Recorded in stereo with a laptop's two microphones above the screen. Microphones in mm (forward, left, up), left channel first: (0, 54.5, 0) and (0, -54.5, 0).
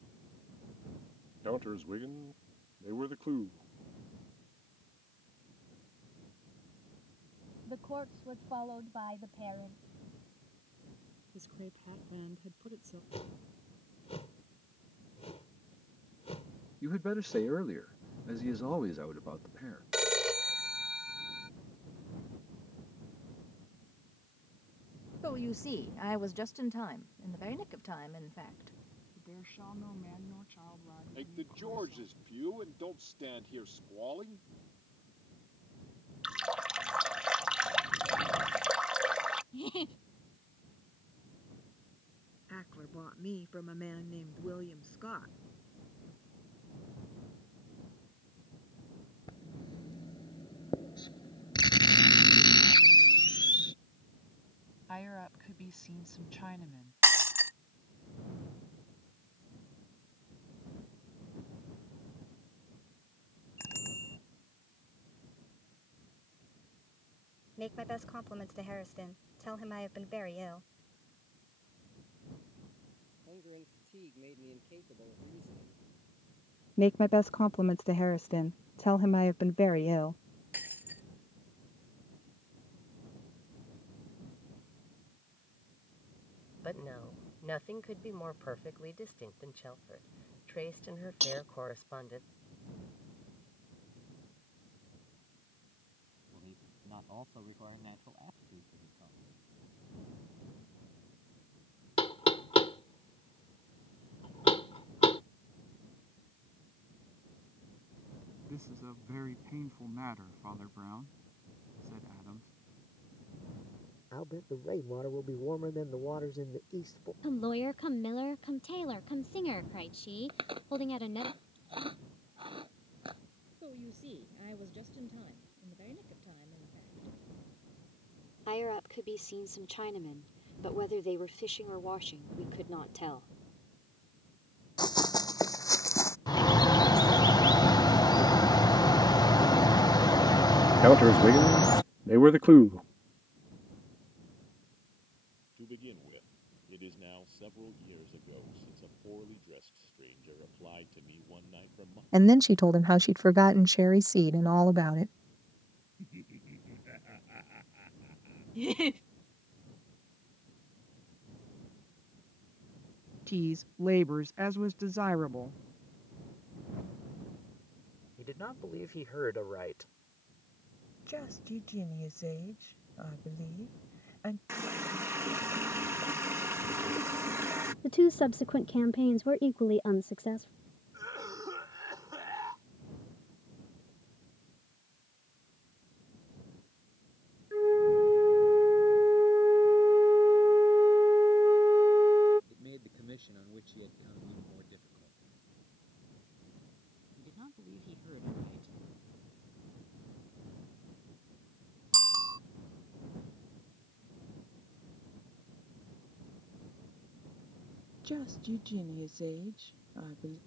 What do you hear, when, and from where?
1.4 s a man speaking: 60° right (ahead or behind)
7.7 s a woman speaking: 55° right (ahead or behind)
11.3 s a woman speaking: 80° right
13.1 s a whoosh: 75° left (ahead or behind)
16.8 s a man speaking: centre (ahead or behind)
19.9 s a phone ringing: 5° right (ahead or behind)
25.2 s a woman speaking: 25° left (ahead or behind)
29.2 s a woman speaking: 15° left (ahead or behind)
31.1 s a man speaking: 60° right (ahead or behind)
36.2 s a running tap: 5° right (ahead or behind)
39.5 s a giggle: 50° left (ahead or behind)
42.5 s a woman speaking: 10° left (ahead or behind)
49.3 s writing: 45° left (ahead or behind)
54.9 s a woman speaking: 5° left (ahead or behind)
57.0 s breaking glass: 20° right (ahead or behind)
63.6 s a bicycle bell: 25° left (ahead or behind)
67.6 s a woman speaking: centre (ahead or behind)
73.3 s a man speaking: 65° right (ahead or behind)
76.8 s a woman speaking: 70° left (ahead or behind)
80.5 s breaking glass: 15° right (ahead or behind)
86.6 s a woman speaking: 15° left (ahead or behind)
91.2 s breaking glass: 80° right
96.3 s a man speaking: 65° right (ahead or behind)
102.0 s knocking: 65° left (ahead or behind)
108.5 s a man speaking: 25° right (ahead or behind)
114.1 s a man speaking: 40° left (ahead or behind)
117.2 s a woman speaking: 60° left (ahead or behind)
120.3 s chewing: 55° right (ahead or behind)
123.6 s a woman speaking: 75° right (ahead or behind)
128.5 s a woman speaking: 80° left
134.8 s running footsteps: 45° left (ahead or behind); by 136.2 s 25° left (ahead or behind)
136.3 s a bird: 35° left (ahead or behind)
140.8 s a man speaking: 20° right (ahead or behind)
145.6 s a man speaking: 55° right (ahead or behind)
152.1 s a woman speaking: 35° right (ahead or behind)
156.0 s laughter: 25° right (ahead or behind)
158.6 s a giggle: 5° right (ahead or behind)
163.3 s a woman speaking: 25° right (ahead or behind)
168.2 s a man speaking: 25° left (ahead or behind)
171.1 s a woman speaking: 25° left (ahead or behind)
174.5 s a running tap: 25° right (ahead or behind)
177.8 s a woman speaking: 55° left (ahead or behind)
180.9 s a cough: 35° right (ahead or behind)
187.5 s a flute: 25° right (ahead or behind)
192.5 s a man speaking: 45° right (ahead or behind)
197.2 s a man speaking: 60° right (ahead or behind)
201.9 s a bicycle bell: 35° right (ahead or behind)
208.0 s a woman speaking: 45° right (ahead or behind)